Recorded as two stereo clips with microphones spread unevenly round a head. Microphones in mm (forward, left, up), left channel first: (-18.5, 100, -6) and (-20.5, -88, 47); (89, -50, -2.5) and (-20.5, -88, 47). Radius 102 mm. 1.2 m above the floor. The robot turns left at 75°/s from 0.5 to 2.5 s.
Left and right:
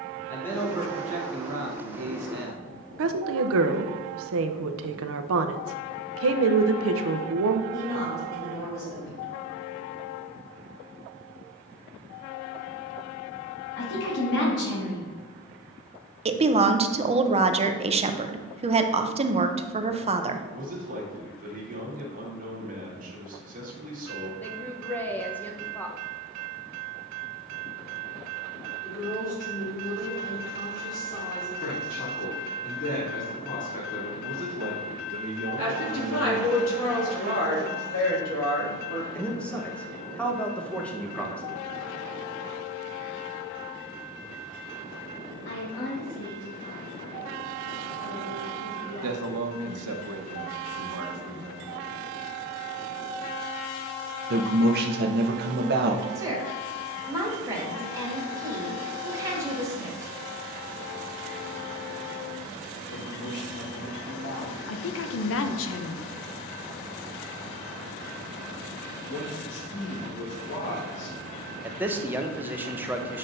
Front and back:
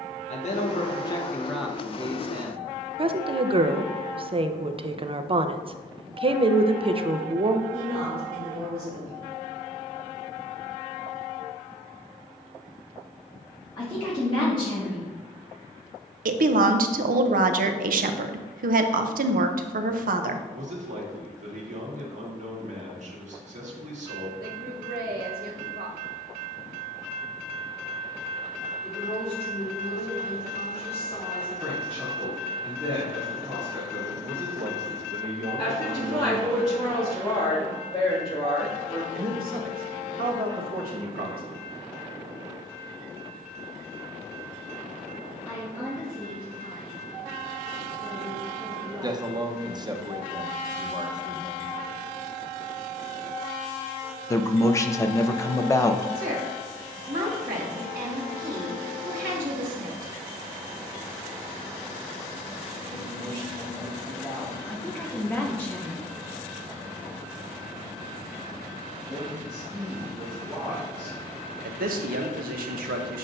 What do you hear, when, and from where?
0.3 s a man speaking: 10° left, 1.2 m; by 2.7 s 140° right, 1.2 m
3.0 s a woman speaking: 105° right, 0.6 m
7.7 s a woman speaking: 135° left, 2 m
13.8 s a woman speaking: 70° left, 1.9 m
16.2 s a woman speaking: 155° right, 0.6 m
20.5 s a man speaking: 140° right, 1.8 m
24.4 s a woman speaking: 170° left, 0.9 m
28.8 s a woman speaking: 50° left, 2 m
31.6 s a woman speaking: 135° left, 3 m
34.2 s a man speaking: 130° right, 1.0 m
35.6 s a woman speaking: 80° left, 2.0 m
39.1 s a man speaking: 170° left, 1.0 m
45.5 s a woman speaking: 90° left, 1.6 m
49.0 s a man speaking: 100° right, 0.9 m
54.3 s a man speaking: 45° right, 0.5 m
56.1 s a woman speaking: 165° right, 1.9 m
62.9 s a man speaking: 80° left, 2 m
64.7 s a woman speaking: 100° left, 0.6 m
69.1 s a man speaking: 115° left, 1.3 m
71.6 s a man speaking: straight behind, 0.7 m